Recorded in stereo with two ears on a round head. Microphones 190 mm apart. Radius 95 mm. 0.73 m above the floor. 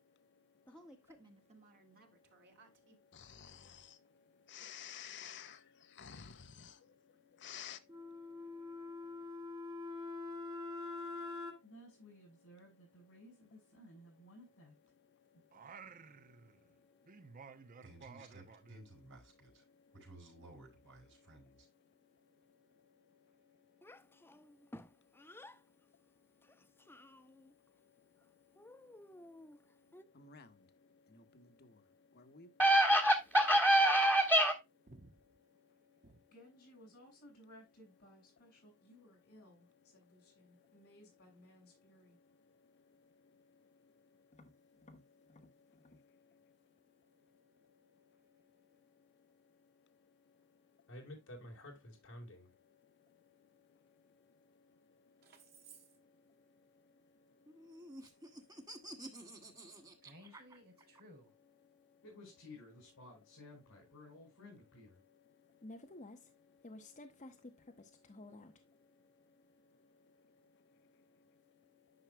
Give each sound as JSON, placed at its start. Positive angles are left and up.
{"t": 0.7, "sound": "a woman speaking", "side_deg": 10, "distance_m": 1.1}
{"t": 3.1, "sound": "snoring", "side_deg": 55, "distance_m": 0.7}
{"t": 7.9, "sound": "a flute", "side_deg": -20, "distance_m": 1.8}
{"t": 11.6, "sound": "a woman speaking", "side_deg": 65, "distance_m": 6.5}
{"t": 15.5, "sound": "singing", "side_deg": -40, "distance_m": 0.6}
{"t": 17.8, "sound": "a man speaking", "side_deg": -60, "distance_m": 5.0}
{"t": 23.8, "sound": "a child speaking", "side_deg": 10, "distance_m": 0.6}
{"t": 30.1, "sound": "a man speaking", "side_deg": 50, "distance_m": 1.0}
{"t": 32.6, "sound": "a scream", "side_deg": -10, "distance_m": 1.1}
{"t": 34.9, "sound": "breathing", "side_deg": -35, "distance_m": 0.9}
{"t": 36.3, "sound": "a woman speaking", "side_deg": 45, "distance_m": 7.0}
{"t": 38.8, "sound": "a woman speaking", "side_deg": 50, "distance_m": 4.0}
{"t": 44.3, "sound": "tapping", "side_deg": 35, "distance_m": 1.1}
{"t": 50.9, "sound": "a man speaking", "side_deg": 60, "distance_m": 3.0}
{"t": 55.2, "sound": "keys jangling", "side_deg": -50, "distance_m": 1.9}
{"t": 57.5, "sound": "laughter", "side_deg": -20, "distance_m": 1.7}
{"t": 60.0, "sound": "a man speaking", "side_deg": -50, "distance_m": 4.0}
{"t": 62.0, "sound": "a man speaking", "side_deg": 65, "distance_m": 5.0}
{"t": 65.6, "sound": "a woman speaking", "side_deg": 35, "distance_m": 0.9}